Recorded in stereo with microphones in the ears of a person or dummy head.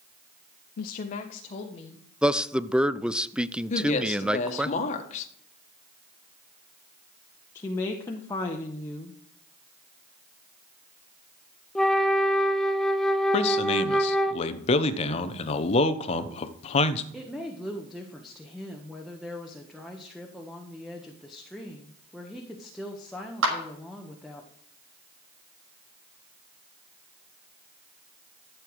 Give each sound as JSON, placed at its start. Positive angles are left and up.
{"t": 0.8, "sound": "a woman speaking", "side_deg": 55, "distance_m": 0.5}
{"t": 2.2, "sound": "a man speaking", "side_deg": -5, "distance_m": 0.5}
{"t": 3.7, "sound": "a woman speaking", "side_deg": 40, "distance_m": 1.6}
{"t": 7.5, "sound": "a woman speaking", "side_deg": 20, "distance_m": 1.4}
{"t": 11.8, "sound": "a flute", "side_deg": 5, "distance_m": 0.7}
{"t": 13.3, "sound": "a man speaking", "side_deg": 35, "distance_m": 1.0}
{"t": 17.1, "sound": "a woman speaking", "side_deg": 0, "distance_m": 1.3}
{"t": 23.4, "sound": "a clap", "side_deg": -80, "distance_m": 5.0}